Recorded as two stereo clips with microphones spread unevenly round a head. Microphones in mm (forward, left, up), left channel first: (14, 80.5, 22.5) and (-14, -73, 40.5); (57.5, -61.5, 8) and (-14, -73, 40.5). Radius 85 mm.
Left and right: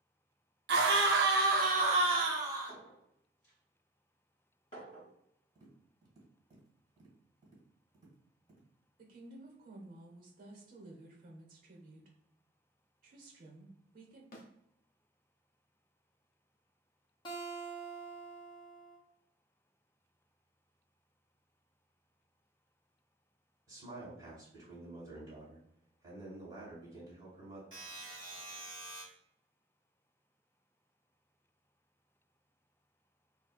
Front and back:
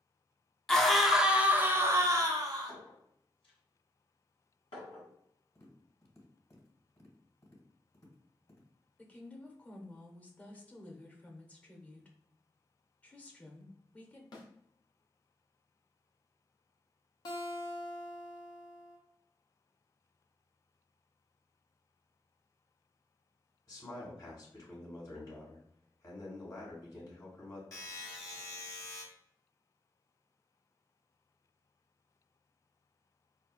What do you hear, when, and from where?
0.7 s a scream: 85° right, 0.8 m; by 2.7 s 170° right, 1.0 m
2.7 s a clink: 20° left, 1.6 m
5.5 s tapping: 40° right, 1.9 m
9.0 s a woman speaking: 65° right, 1.1 m
14.3 s a snare drum: 45° left, 0.7 m
17.2 s a guitar: 40° left, 0.7 m
23.7 s a man speaking: 35° right, 1.9 m
27.7 s a buzzer: 45° right, 1.4 m